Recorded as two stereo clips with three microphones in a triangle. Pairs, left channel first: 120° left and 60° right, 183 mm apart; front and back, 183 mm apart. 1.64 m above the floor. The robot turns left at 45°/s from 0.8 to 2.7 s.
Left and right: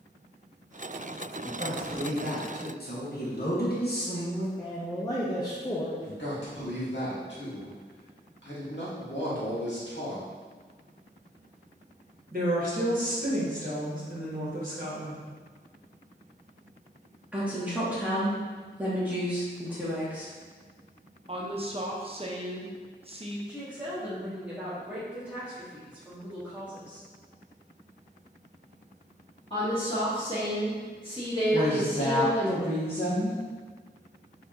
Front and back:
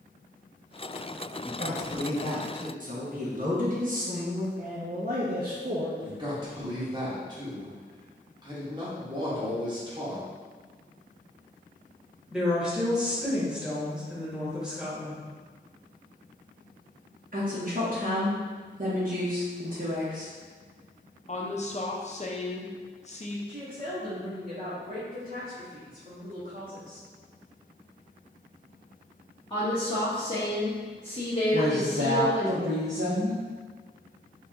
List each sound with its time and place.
1.4 s a man speaking: 20° right, 1.0 m; by 2.7 s 75° right, 1.0 m
2.8 s a woman speaking: 140° left, 1.1 m
4.6 s a man speaking: 175° right, 0.6 m
6.0 s a man speaking: 115° left, 1.3 m
12.3 s a woman speaking: 95° right, 1.2 m
17.3 s a woman speaking: 140° right, 0.8 m
21.3 s a woman speaking: 25° right, 0.6 m
23.5 s a woman speaking: 140° right, 1.3 m
29.5 s a woman speaking: 60° left, 1.3 m
31.5 s a woman speaking: 175° left, 0.7 m